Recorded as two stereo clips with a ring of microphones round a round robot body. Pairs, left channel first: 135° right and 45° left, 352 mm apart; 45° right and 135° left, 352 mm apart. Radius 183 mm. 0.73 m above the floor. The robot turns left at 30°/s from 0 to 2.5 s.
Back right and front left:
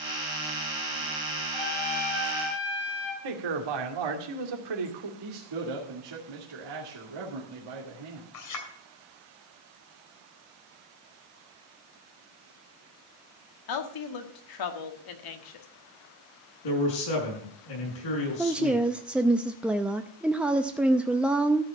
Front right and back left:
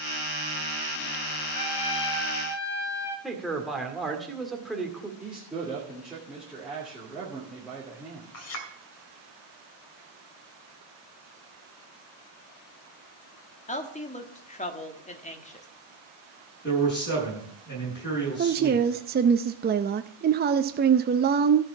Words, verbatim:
Baker, by and large, he was a pretty cool. He stood up and shook Mister Asher reverently by the hand. Elsie looked troubled and anxious. There were seven, an imperial suite. Ten years, said Missus Blaylock, in Holly Springs were long,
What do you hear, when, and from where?
1.5 s a trumpet: 90° right, 6 m; by 3.1 s 120° right, 6 m
3.2 s a man speaking: 45° left, 2 m
5.2 s a man speaking: 45° left, 2.5 m
8.3 s a clink: 95° right, 2.5 m
13.7 s a woman speaking: 115° right, 1.4 m
16.6 s a man speaking: 110° right, 7.5 m
18.4 s a woman speaking: 130° left, 0.5 m